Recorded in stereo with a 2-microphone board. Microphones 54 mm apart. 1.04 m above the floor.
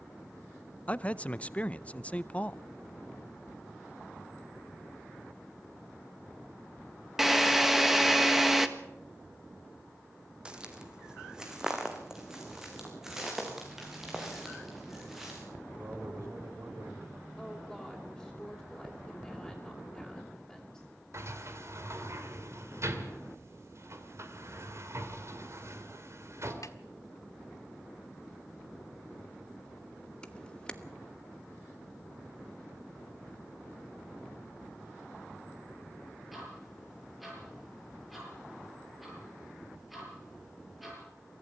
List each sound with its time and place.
0.9 s a man speaking: 25° left (ahead or behind), 0.6 m
7.2 s a drill: centre (ahead or behind), 1.4 m
10.4 s footsteps: 20° right (ahead or behind), 1.9 m; by 15.4 s 5° right (ahead or behind), 6 m
15.8 s a man speaking: 55° right (ahead or behind), 4.5 m
17.4 s a woman speaking: 5° left (ahead or behind), 3.5 m
21.1 s a sliding door: 60° right (ahead or behind), 2.5 m
26.6 s a snare drum: 70° left (ahead or behind), 1.2 m
30.2 s a camera shutter: 15° left (ahead or behind), 1.0 m
36.3 s ticking: 5° right (ahead or behind), 8 m